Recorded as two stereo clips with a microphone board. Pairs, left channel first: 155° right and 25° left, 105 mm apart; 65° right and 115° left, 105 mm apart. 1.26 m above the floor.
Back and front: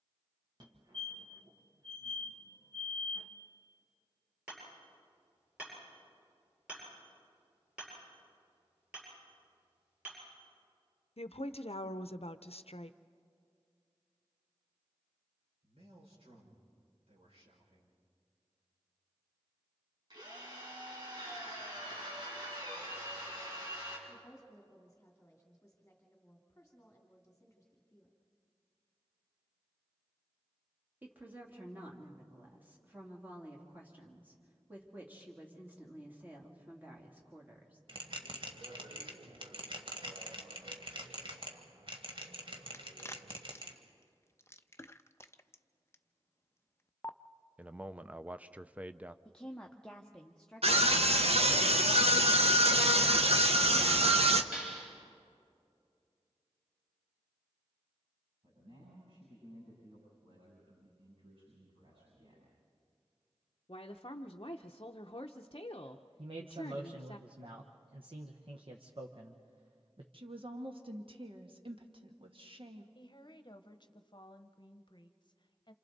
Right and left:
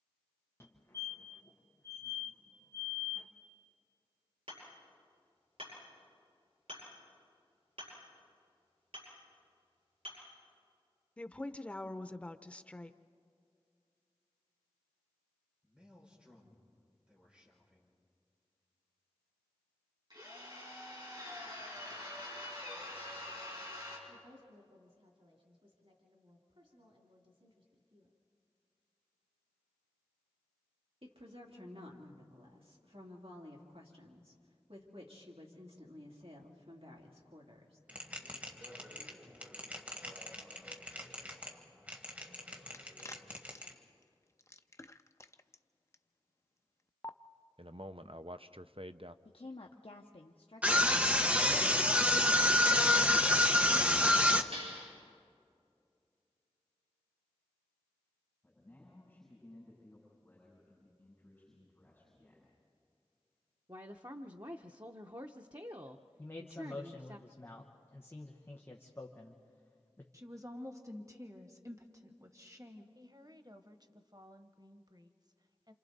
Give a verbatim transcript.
The appointed hour was about to strike. Maelstrom, they were shouting. What most broke Owen's calculations was connecting to more personal and more disinterested feelings. It preserved her not, nevertheless, from a volley of questions, with which she was instantly assailed from various quarters. In a moment, I watched her fade down. He came up, gasping, struck. But now she began to feel pleasure in the injury she had pressed again. Why, the farmer's wife has sold her horse's tail. He made some motion with his mouth and seemed to think he had spoken, but she was almost in tears, impotent with shame. He hurried over to the fallen green breeks and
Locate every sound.
0.6 s a fire alarm: 10° right, 2 m
4.5 s hammering: 95° left, 9 m
11.2 s a woman speaking: 145° right, 0.6 m
15.6 s a man speaking: 35° left, 5.5 m
20.1 s a drill: 70° left, 5 m
24.1 s a woman speaking: 130° left, 2.5 m
31.0 s a woman speaking: 95° left, 3 m
37.9 s a bell: 40° left, 1.7 m
42.7 s a crack: 110° right, 0.5 m
47.6 s a man speaking: 95° left, 0.6 m
49.2 s a woman speaking: 75° right, 0.8 m
50.6 s a scream: 35° left, 1.3 m
54.5 s a clap: 105° left, 7.5 m
58.4 s a man speaking: 5° left, 8.5 m
63.7 s a woman speaking: 160° left, 0.7 m
66.2 s a man speaking: 5° right, 1.2 m
70.1 s a woman speaking: 55° left, 1.4 m
73.0 s a woman speaking: 160° left, 1.0 m